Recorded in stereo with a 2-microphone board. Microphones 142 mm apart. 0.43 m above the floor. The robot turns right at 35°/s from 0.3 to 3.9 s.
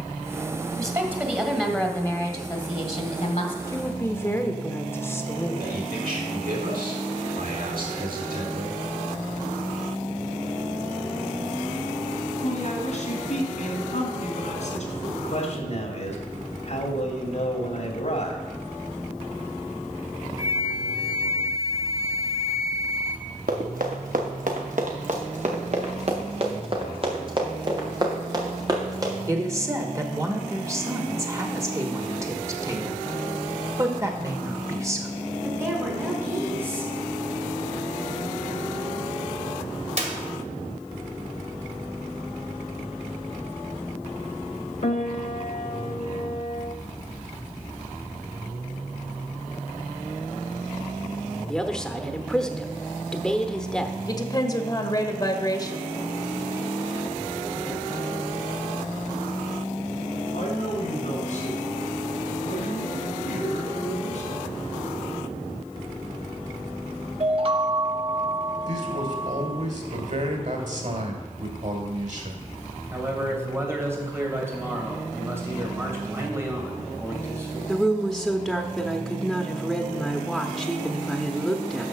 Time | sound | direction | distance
0.8 | a woman speaking | 25° right | 1.8 m
3.7 | a woman speaking | 20° left (ahead or behind) | 0.8 m
5.6 | a man speaking | 75° right (ahead or behind) | 4 m
12.4 | a woman speaking | 55° left (ahead or behind) | 3.5 m
15.2 | a man speaking | 55° left (ahead or behind) | 2.5 m
20.4 | a flute | 25° right (ahead or behind) | 0.7 m
23.5 | running footsteps | 80° right | 2.5 m
29.3 | a woman speaking | 20° right (ahead or behind) | 1.4 m
35.4 | a woman speaking | 15° right (ahead or behind) | 4.5 m
40.0 | a clap | 55° right (ahead or behind) | 1.8 m
44.8 | a piano | 70° left (ahead or behind) | 0.8 m
51.5 | a man speaking | 5° left (ahead or behind) | 0.9 m
54.1 | a woman speaking | 25° left (ahead or behind) | 1.2 m
60.3 | a man speaking | 55° left (ahead or behind) | 4 m
67.2 | a chime | 45° right (ahead or behind) | 0.5 m
68.7 | a man speaking | 60° right (ahead or behind) | 2 m
72.9 | a man speaking | 20° right (ahead or behind) | 2.5 m
77.7 | a woman speaking | centre (ahead or behind) | 0.8 m